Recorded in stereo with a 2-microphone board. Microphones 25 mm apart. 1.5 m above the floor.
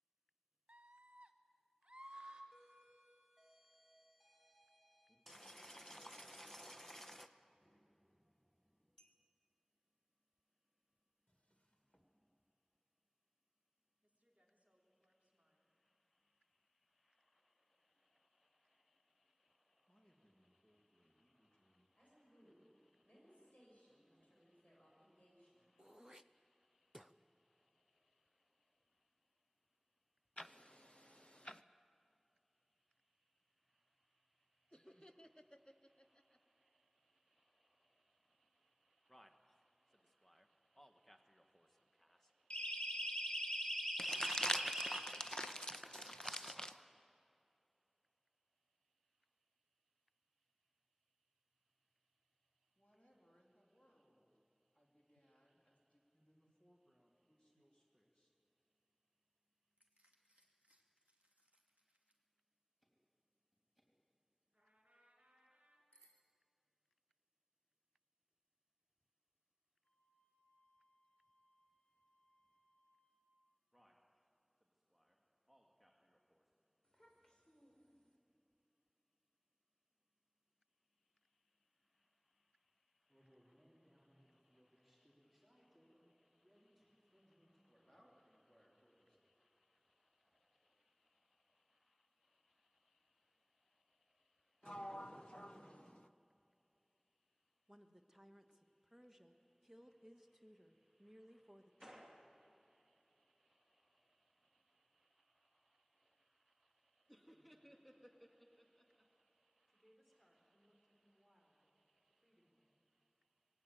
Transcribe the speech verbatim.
Mister Dennis Oglethorpe's mine. My opinion, old lady, between... As a rule, when the station considers their obligation... Right, said the squire. I'll look after your horse and ass. Whatever in the world? I began as deepened in the foreground Lucille's face. Right, said the squire. I'll look after your horse. Over ran down the field and stood beside them, ready to plunge into what about? Inquired Tortoise. One of the tyrants of Persia killed his tutor merely for the He gave a start and looked at him wildly, pleadingly.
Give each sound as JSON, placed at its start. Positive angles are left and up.
{"t": 0.7, "sound": "a scream", "side_deg": -75, "distance_m": 0.7}
{"t": 2.5, "sound": "a doorbell", "side_deg": -10, "distance_m": 2.5}
{"t": 5.3, "sound": "boiling", "side_deg": 20, "distance_m": 0.8}
{"t": 7.4, "sound": "a child speaking", "side_deg": 40, "distance_m": 6.0}
{"t": 9.0, "sound": "a clink", "side_deg": 35, "distance_m": 1.7}
{"t": 11.3, "sound": "a drawer", "side_deg": 60, "distance_m": 1.9}
{"t": 14.0, "sound": "a woman speaking", "side_deg": -80, "distance_m": 3.5}
{"t": 19.9, "sound": "a man speaking", "side_deg": 55, "distance_m": 2.0}
{"t": 22.0, "sound": "a woman speaking", "side_deg": 70, "distance_m": 7.0}
{"t": 25.8, "sound": "throat clearing", "side_deg": -35, "distance_m": 0.5}
{"t": 30.4, "sound": "ticking", "side_deg": 50, "distance_m": 0.5}
{"t": 34.7, "sound": "laughter", "side_deg": 45, "distance_m": 0.7}
{"t": 39.1, "sound": "a man speaking", "side_deg": 25, "distance_m": 1.3}
{"t": 42.5, "sound": "a siren", "side_deg": 65, "distance_m": 2.5}
{"t": 44.0, "sound": "crumpling", "side_deg": 35, "distance_m": 0.7}
{"t": 52.8, "sound": "a woman speaking", "side_deg": 75, "distance_m": 3.5}
{"t": 56.1, "sound": "a woman speaking", "side_deg": 45, "distance_m": 1.8}
{"t": 59.8, "sound": "crushing", "side_deg": -75, "distance_m": 2.5}
{"t": 62.8, "sound": "ticking", "side_deg": -20, "distance_m": 4.0}
{"t": 64.5, "sound": "a trumpet", "side_deg": -70, "distance_m": 4.0}
{"t": 65.9, "sound": "a bicycle bell", "side_deg": 70, "distance_m": 3.0}
{"t": 69.8, "sound": "a flute", "side_deg": 70, "distance_m": 4.0}
{"t": 73.7, "sound": "a man speaking", "side_deg": -5, "distance_m": 1.8}
{"t": 76.8, "sound": "a child speaking", "side_deg": 40, "distance_m": 3.5}
{"t": 83.1, "sound": "a man speaking", "side_deg": -5, "distance_m": 4.0}
{"t": 87.7, "sound": "a man speaking", "side_deg": 30, "distance_m": 3.5}
{"t": 94.6, "sound": "a sliding door", "side_deg": 50, "distance_m": 0.6}
{"t": 97.7, "sound": "a woman speaking", "side_deg": -25, "distance_m": 1.2}
{"t": 101.8, "sound": "a gunshot", "side_deg": -35, "distance_m": 3.0}
{"t": 107.1, "sound": "laughter", "side_deg": 10, "distance_m": 1.9}
{"t": 109.7, "sound": "a woman speaking", "side_deg": 15, "distance_m": 4.0}